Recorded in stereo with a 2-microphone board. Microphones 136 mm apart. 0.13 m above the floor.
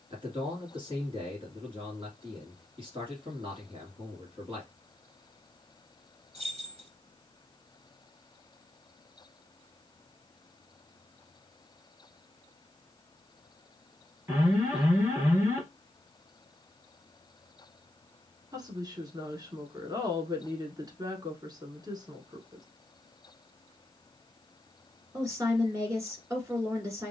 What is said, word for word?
At the dawn of the same day that Little John left the inn, he started from Nottingham homeward for Blyth. Possibly she was not a smoker at all, but needed the tobacco for some medicinal purpose. O Simon Magus, O forlorn disciple.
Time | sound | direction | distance
0.1 | a man speaking | 40° right (ahead or behind) | 1.6 m
6.3 | keys jangling | 50° right (ahead or behind) | 1.7 m
14.3 | an alarm | 20° right (ahead or behind) | 1.9 m
18.5 | a woman speaking | 30° right (ahead or behind) | 1.2 m
25.1 | a woman speaking | 25° right (ahead or behind) | 1.6 m